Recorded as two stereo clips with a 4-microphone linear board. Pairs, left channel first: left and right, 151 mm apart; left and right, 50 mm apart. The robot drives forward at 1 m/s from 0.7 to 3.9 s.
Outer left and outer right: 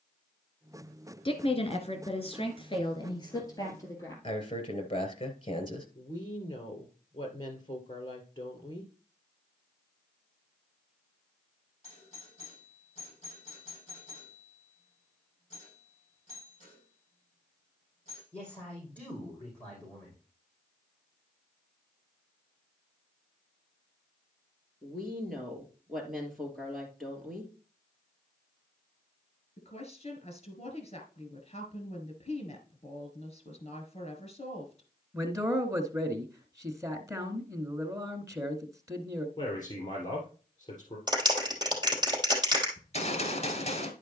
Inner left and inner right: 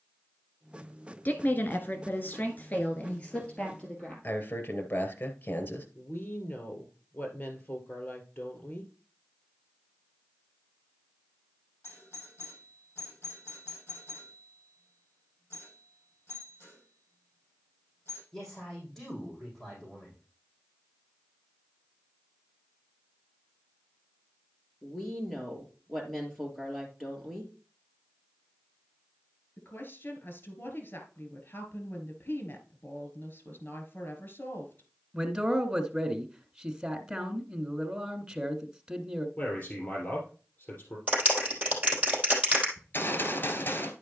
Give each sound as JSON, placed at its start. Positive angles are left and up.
{"t": 1.2, "sound": "a woman speaking", "side_deg": 40, "distance_m": 1.5}
{"t": 4.2, "sound": "a man speaking", "side_deg": 40, "distance_m": 2.5}
{"t": 6.0, "sound": "a woman speaking", "side_deg": 30, "distance_m": 2.5}
{"t": 11.8, "sound": "a doorbell", "side_deg": 45, "distance_m": 6.0}
{"t": 18.3, "sound": "a man speaking", "side_deg": 15, "distance_m": 5.0}
{"t": 24.8, "sound": "a woman speaking", "side_deg": 0, "distance_m": 3.0}
{"t": 29.6, "sound": "a woman speaking", "side_deg": 45, "distance_m": 1.9}
{"t": 35.1, "sound": "a man speaking", "side_deg": -20, "distance_m": 1.2}
{"t": 39.4, "sound": "a man speaking", "side_deg": 30, "distance_m": 3.0}
{"t": 41.1, "sound": "a clap", "side_deg": -30, "distance_m": 3.0}
{"t": 42.8, "sound": "a gunshot", "side_deg": 45, "distance_m": 1.8}